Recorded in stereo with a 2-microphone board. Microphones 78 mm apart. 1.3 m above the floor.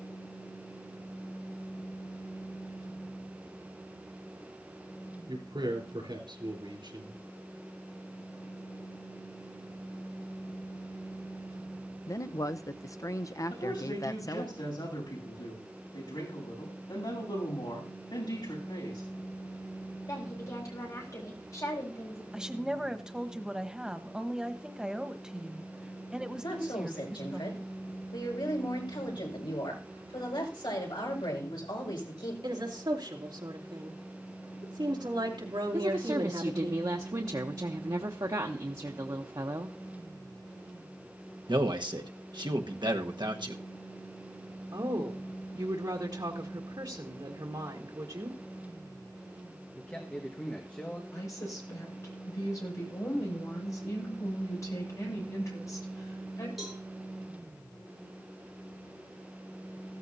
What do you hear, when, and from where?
5.3 s a man speaking: 90° right, 4 m
12.1 s a man speaking: 45° left (ahead or behind), 0.6 m
13.5 s a woman speaking: 80° left, 8 m
20.1 s a woman speaking: 45° left (ahead or behind), 4 m
22.3 s a woman speaking: 10° right (ahead or behind), 1.1 m
26.4 s a woman speaking: 85° left, 6 m
32.4 s a woman speaking: 70° right (ahead or behind), 3 m
35.7 s a woman speaking: 60° right (ahead or behind), 1.0 m
41.5 s a man speaking: 75° right (ahead or behind), 1.3 m
44.7 s a woman speaking: 75° right (ahead or behind), 1.7 m
49.8 s a man speaking: 15° left (ahead or behind), 1.5 m
51.1 s a woman speaking: 45° left (ahead or behind), 7 m
56.6 s a cowbell: 5° right (ahead or behind), 5.5 m